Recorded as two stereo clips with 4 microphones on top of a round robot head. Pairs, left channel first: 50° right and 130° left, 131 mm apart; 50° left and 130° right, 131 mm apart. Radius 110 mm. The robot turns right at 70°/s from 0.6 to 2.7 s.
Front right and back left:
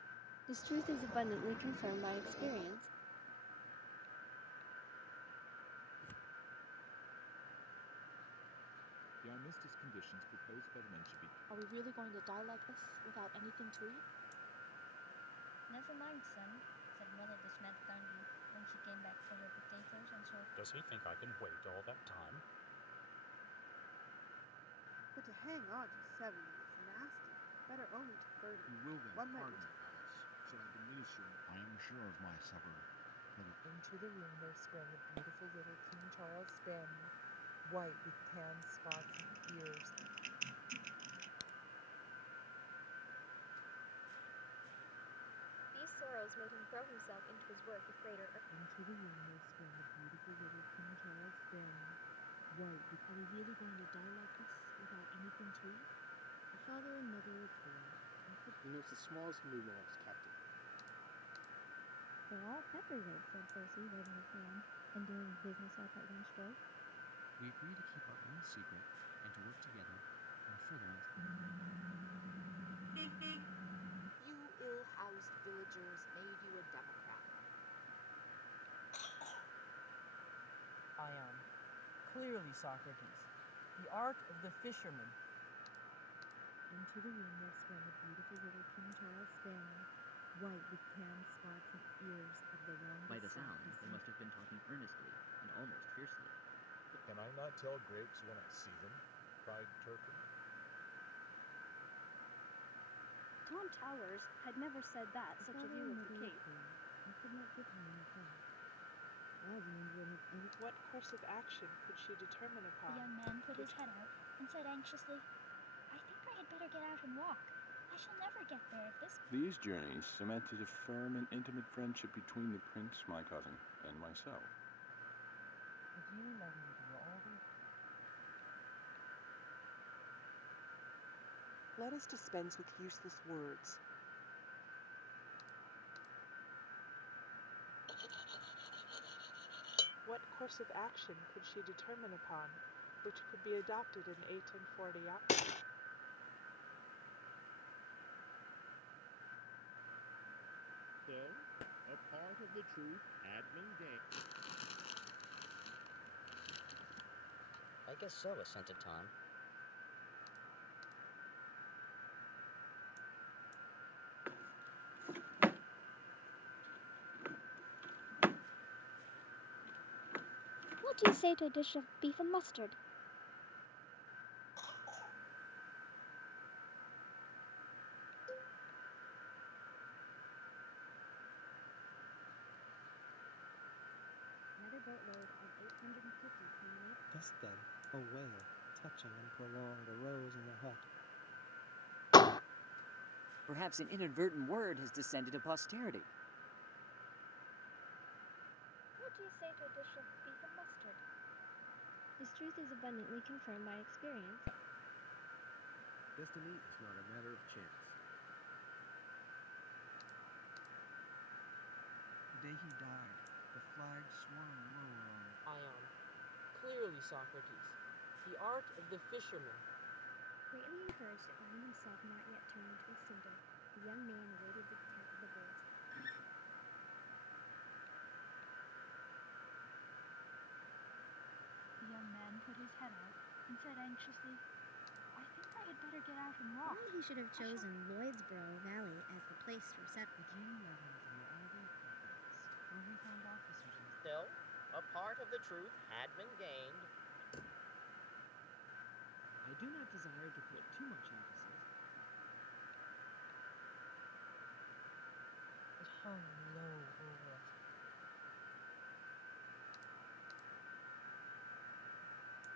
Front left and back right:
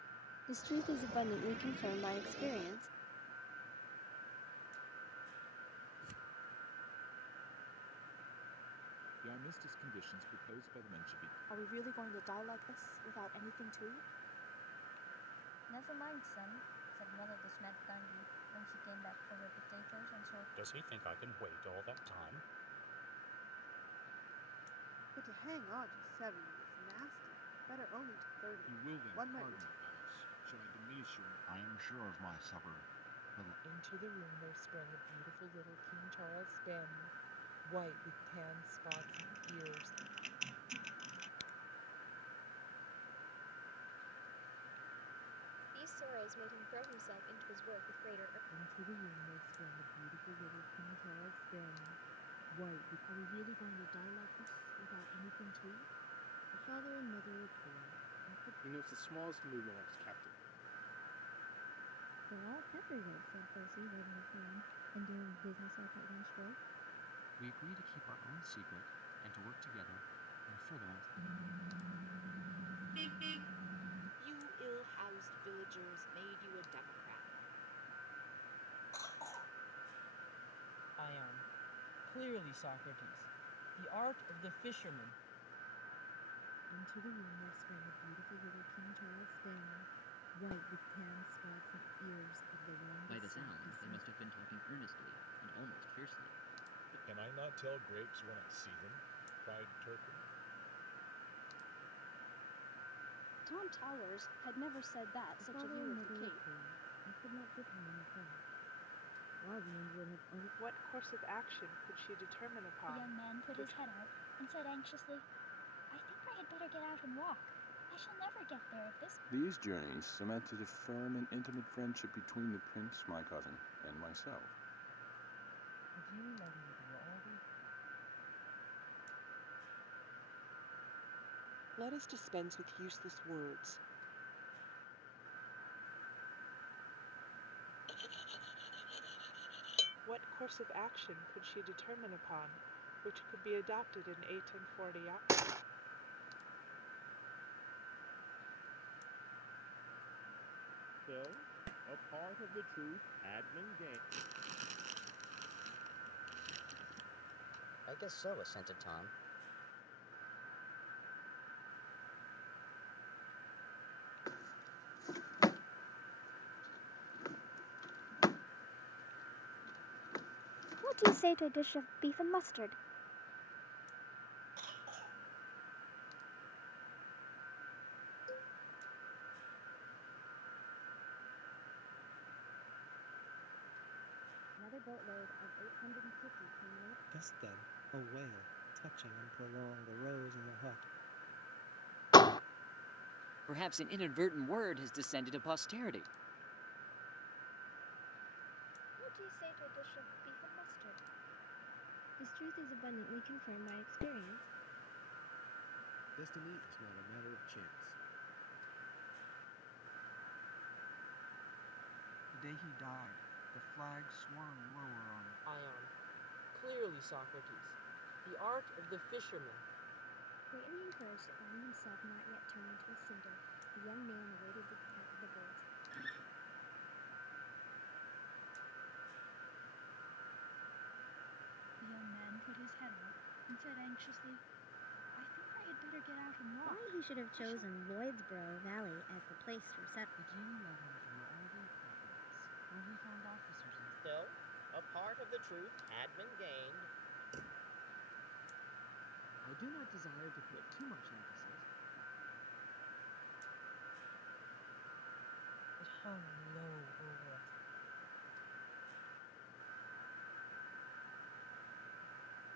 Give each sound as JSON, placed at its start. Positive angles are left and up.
{"t": 0.5, "sound": "a woman speaking", "azimuth_deg": -5}
{"t": 6.0, "sound": "tearing paper", "azimuth_deg": -125}
{"t": 9.2, "sound": "a man speaking", "azimuth_deg": -90}
{"t": 11.5, "sound": "a woman speaking", "azimuth_deg": 105}
{"t": 15.7, "sound": "a woman speaking", "azimuth_deg": -20}
{"t": 20.6, "sound": "a man speaking", "azimuth_deg": -95}
{"t": 25.2, "sound": "a woman speaking", "azimuth_deg": -175}
{"t": 28.7, "sound": "a man speaking", "azimuth_deg": -165}
{"t": 31.5, "sound": "a man speaking", "azimuth_deg": -45}
{"t": 33.6, "sound": "a woman speaking", "azimuth_deg": -160}
{"t": 38.9, "sound": "typing on a keyboard", "azimuth_deg": 145}
{"t": 41.4, "sound": "a crack", "azimuth_deg": 10}
{"t": 45.7, "sound": "a woman speaking", "azimuth_deg": -125}
{"t": 48.5, "sound": "a woman speaking", "azimuth_deg": -20}
{"t": 53.1, "sound": "a woman speaking", "azimuth_deg": -5}
{"t": 56.5, "sound": "a woman speaking", "azimuth_deg": 0}
{"t": 58.6, "sound": "a man speaking", "azimuth_deg": 155}
{"t": 62.3, "sound": "a woman speaking", "azimuth_deg": -135}
{"t": 67.4, "sound": "a man speaking", "azimuth_deg": 135}
{"t": 71.2, "sound": "a car horn", "azimuth_deg": -155}
{"t": 74.2, "sound": "a woman speaking", "azimuth_deg": -110}
{"t": 78.9, "sound": "a cough", "azimuth_deg": -20}
{"t": 81.0, "sound": "a man speaking", "azimuth_deg": 20}
{"t": 86.7, "sound": "a woman speaking", "azimuth_deg": 55}
{"t": 93.1, "sound": "a man speaking", "azimuth_deg": 60}
{"t": 97.1, "sound": "a man speaking", "azimuth_deg": -115}
{"t": 103.5, "sound": "a woman speaking", "azimuth_deg": 15}
{"t": 105.4, "sound": "a woman speaking", "azimuth_deg": -25}
{"t": 110.6, "sound": "a woman speaking", "azimuth_deg": -25}
{"t": 112.9, "sound": "a woman speaking", "azimuth_deg": 95}
{"t": 119.3, "sound": "a man speaking", "azimuth_deg": 10}
{"t": 126.0, "sound": "a woman speaking", "azimuth_deg": 30}
{"t": 131.8, "sound": "a woman speaking", "azimuth_deg": -115}
{"t": 137.9, "sound": "cutlery clinking", "azimuth_deg": 10}
{"t": 140.1, "sound": "a woman speaking", "azimuth_deg": -100}
{"t": 145.3, "sound": "a gunshot", "azimuth_deg": -65}
{"t": 151.1, "sound": "a man speaking", "azimuth_deg": 155}
{"t": 154.1, "sound": "crumpling", "azimuth_deg": -100}
{"t": 157.9, "sound": "a man speaking", "azimuth_deg": -5}
{"t": 164.3, "sound": "a drawer", "azimuth_deg": 70}
{"t": 170.8, "sound": "a woman speaking", "azimuth_deg": -15}
{"t": 174.6, "sound": "a cough", "azimuth_deg": -120}
{"t": 178.3, "sound": "a cowbell", "azimuth_deg": 35}
{"t": 184.6, "sound": "a woman speaking", "azimuth_deg": -65}
{"t": 187.1, "sound": "a man speaking", "azimuth_deg": -105}
{"t": 192.1, "sound": "a door slam", "azimuth_deg": 0}
{"t": 193.5, "sound": "a man speaking", "azimuth_deg": 150}
{"t": 199.0, "sound": "a woman speaking", "azimuth_deg": 55}
{"t": 202.2, "sound": "a woman speaking", "azimuth_deg": 35}
{"t": 206.2, "sound": "a man speaking", "azimuth_deg": 30}
{"t": 212.3, "sound": "a woman speaking", "azimuth_deg": 135}
{"t": 215.5, "sound": "a man speaking", "azimuth_deg": 180}
{"t": 220.5, "sound": "a woman speaking", "azimuth_deg": 100}
{"t": 225.9, "sound": "a guitar", "azimuth_deg": -35}
{"t": 231.8, "sound": "a woman speaking", "azimuth_deg": -130}
{"t": 236.7, "sound": "a woman speaking", "azimuth_deg": 130}
{"t": 240.2, "sound": "a woman speaking", "azimuth_deg": -85}
{"t": 244.0, "sound": "a man speaking", "azimuth_deg": -140}
{"t": 247.3, "sound": "a drawer", "azimuth_deg": -105}
{"t": 249.4, "sound": "a man speaking", "azimuth_deg": -10}
{"t": 255.8, "sound": "a woman speaking", "azimuth_deg": 5}